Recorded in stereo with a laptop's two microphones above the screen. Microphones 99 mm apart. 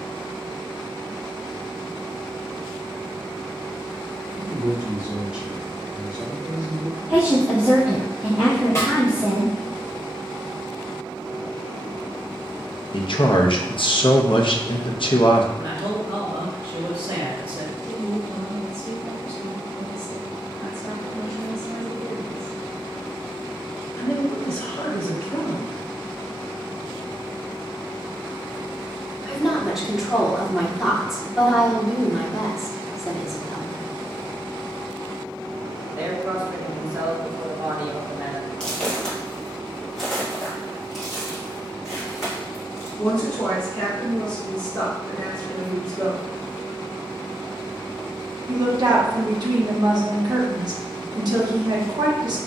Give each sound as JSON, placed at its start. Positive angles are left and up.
{"t": 4.4, "sound": "a man speaking", "side_deg": -65, "distance_m": 1.1}
{"t": 7.1, "sound": "a woman speaking", "side_deg": -30, "distance_m": 1.8}
{"t": 8.8, "sound": "a snare drum", "side_deg": 35, "distance_m": 1.0}
{"t": 12.9, "sound": "a man speaking", "side_deg": 65, "distance_m": 0.5}
{"t": 15.5, "sound": "a man speaking", "side_deg": -55, "distance_m": 1.2}
{"t": 17.8, "sound": "a woman speaking", "side_deg": 15, "distance_m": 2.0}
{"t": 24.0, "sound": "a woman speaking", "side_deg": 40, "distance_m": 1.0}
{"t": 29.2, "sound": "a woman speaking", "side_deg": -5, "distance_m": 1.0}
{"t": 35.9, "sound": "a man speaking", "side_deg": -25, "distance_m": 1.9}
{"t": 38.6, "sound": "footsteps", "side_deg": 10, "distance_m": 1.3}
{"t": 43.0, "sound": "a woman speaking", "side_deg": 20, "distance_m": 1.9}
{"t": 48.5, "sound": "a woman speaking", "side_deg": -45, "distance_m": 0.9}